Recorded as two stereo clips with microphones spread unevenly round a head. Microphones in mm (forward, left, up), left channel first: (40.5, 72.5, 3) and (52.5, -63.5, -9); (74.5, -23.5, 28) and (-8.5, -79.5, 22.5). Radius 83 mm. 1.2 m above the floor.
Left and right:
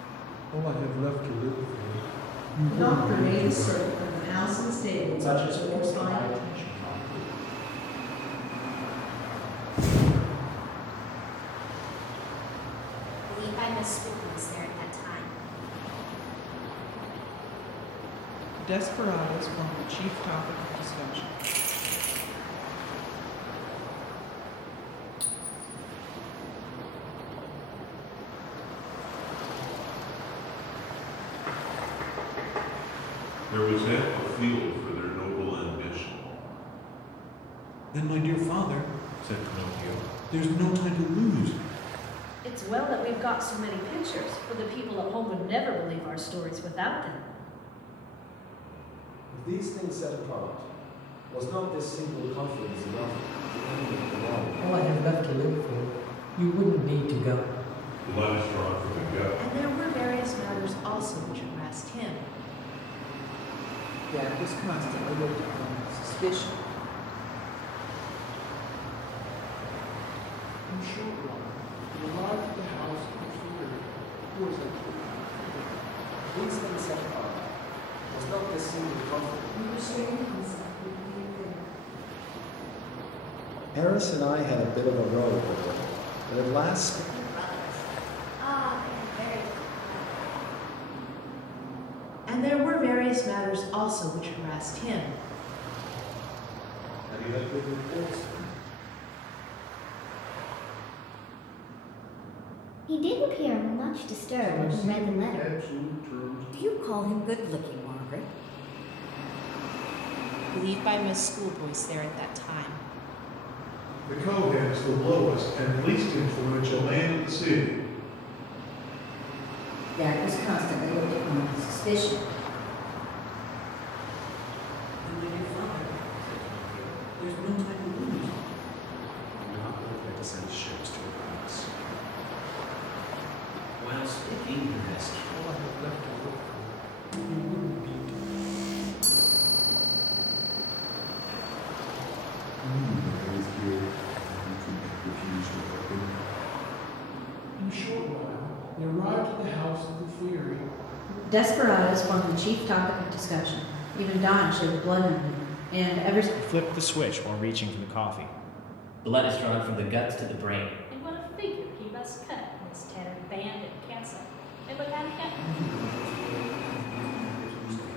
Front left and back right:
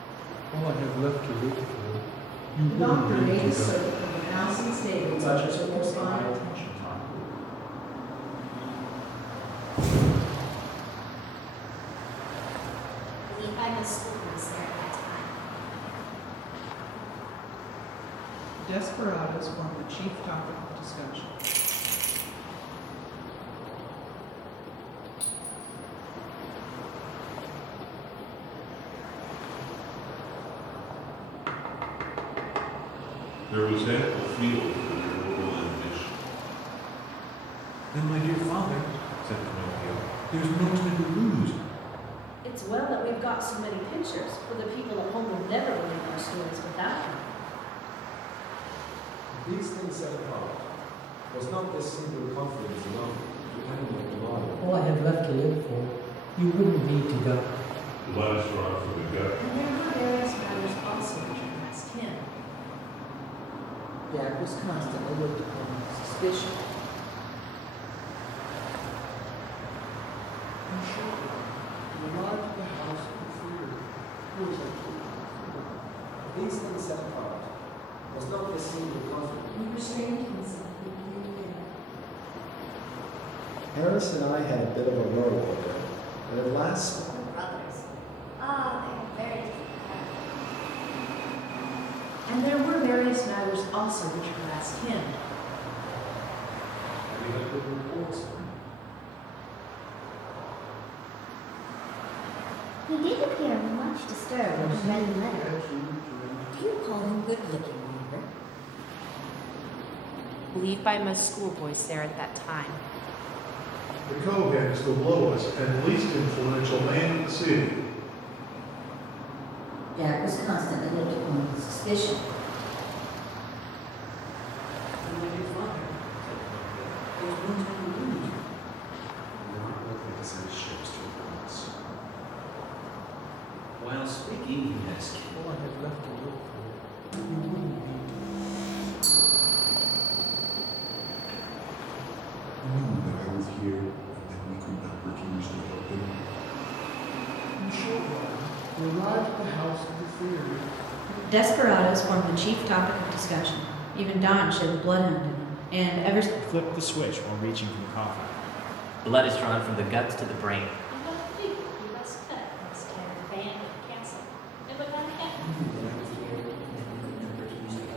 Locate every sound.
0.5 s a man speaking: 45° right, 0.7 m
2.7 s a woman speaking: 105° left, 1.3 m
5.2 s a man speaking: 160° right, 2.5 m
9.7 s a thud: 155° left, 0.9 m
13.3 s a woman speaking: 20° left, 1.6 m
18.6 s a woman speaking: 55° left, 0.7 m
21.4 s keys jangling: 90° right, 0.5 m
25.2 s a clink: 35° left, 1.5 m
31.5 s knocking: 155° right, 0.7 m
33.5 s a man speaking: 170° left, 2.5 m
37.9 s a man speaking: 110° left, 0.7 m
42.4 s a woman speaking: straight ahead, 1.5 m
49.3 s a man speaking: 165° left, 2 m
54.6 s a man speaking: 20° right, 1.6 m
58.1 s a man speaking: 160° right, 1.9 m
59.4 s a woman speaking: 5° left, 1.6 m
64.1 s a woman speaking: straight ahead, 0.9 m
70.7 s a woman speaking: 165° left, 1.2 m
76.2 s a man speaking: 20° left, 1.3 m
79.5 s a woman speaking: 140° left, 2.5 m
83.8 s a man speaking: 50° left, 0.8 m
87.1 s a woman speaking: 150° left, 1.4 m
92.3 s a woman speaking: 5° left, 1.6 m
97.1 s a man speaking: 160° left, 1.5 m
102.9 s a woman speaking: 150° left, 0.7 m
104.4 s a man speaking: 130° left, 0.8 m
106.5 s a woman speaking: 15° left, 0.8 m
110.5 s a woman speaking: 45° right, 0.5 m
114.1 s a man speaking: 150° left, 1.1 m
120.0 s a woman speaking: straight behind, 2.5 m
125.0 s a man speaking: 140° left, 2.0 m
129.4 s a man speaking: 25° left, 1.7 m
133.8 s a man speaking: 140° left, 1.7 m
135.3 s a man speaking: 5° right, 0.7 m
137.1 s a microwave: 25° left, 1.6 m
139.0 s a chime: 150° left, 1.5 m
142.6 s a man speaking: 165° left, 1.3 m
147.6 s a woman speaking: 115° right, 0.9 m
151.2 s a woman speaking: 155° right, 0.9 m
156.4 s a man speaking: 50° left, 0.5 m
159.1 s a man speaking: 55° right, 1.3 m
160.9 s a woman speaking: 5° right, 1.5 m
165.4 s a man speaking: 160° right, 2.5 m